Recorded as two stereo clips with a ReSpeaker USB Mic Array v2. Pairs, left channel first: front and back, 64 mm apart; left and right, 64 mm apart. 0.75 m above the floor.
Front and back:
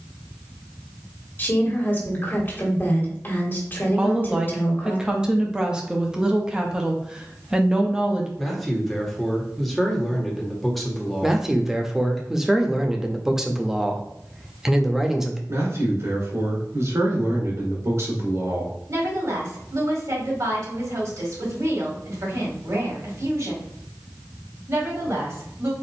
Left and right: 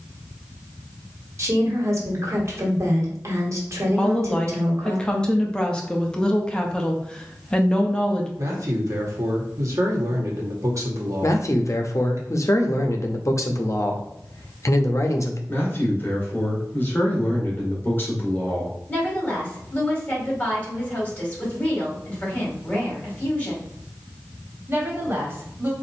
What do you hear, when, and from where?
1.4 s a woman speaking: 55° right, 1.7 m
4.0 s a woman speaking: 135° left, 0.7 m
8.4 s a man speaking: 90° right, 1.3 m
11.2 s a man speaking: 100° left, 0.7 m
15.5 s a man speaking: 145° left, 2 m
18.9 s a woman speaking: 155° left, 2 m
24.7 s a woman speaking: 145° right, 1.7 m